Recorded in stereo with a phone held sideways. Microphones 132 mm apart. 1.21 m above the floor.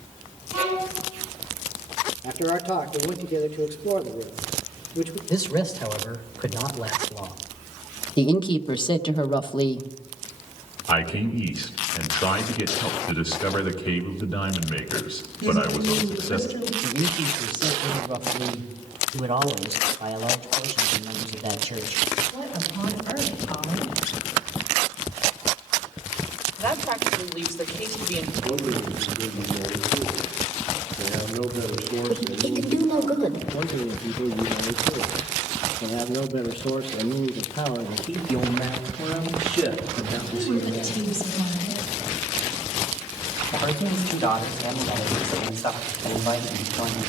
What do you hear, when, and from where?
0.5 s a violin: 80° left, 8 m
2.2 s a man speaking: 55° left (ahead or behind), 1.7 m
5.3 s a man speaking: 25° left (ahead or behind), 1.4 m
8.2 s a woman speaking: 35° left (ahead or behind), 0.9 m
10.9 s a man speaking: 40° left (ahead or behind), 2.5 m
15.4 s a woman speaking: 45° left (ahead or behind), 9 m
16.8 s a woman speaking: 35° right (ahead or behind), 1.7 m
19.1 s a man speaking: 55° right (ahead or behind), 1.7 m
22.3 s a woman speaking: 60° left (ahead or behind), 6 m
26.6 s a woman speaking: 20° left (ahead or behind), 2.5 m
28.4 s a man speaking: 75° left (ahead or behind), 8 m
32.1 s a woman speaking: 35° left (ahead or behind), 3.5 m
33.5 s a man speaking: 45° left (ahead or behind), 0.8 m
38.1 s a man speaking: 75° left (ahead or behind), 7.5 m
40.3 s a woman speaking: 45° left (ahead or behind), 8.5 m
43.5 s a man speaking: 45° left (ahead or behind), 5 m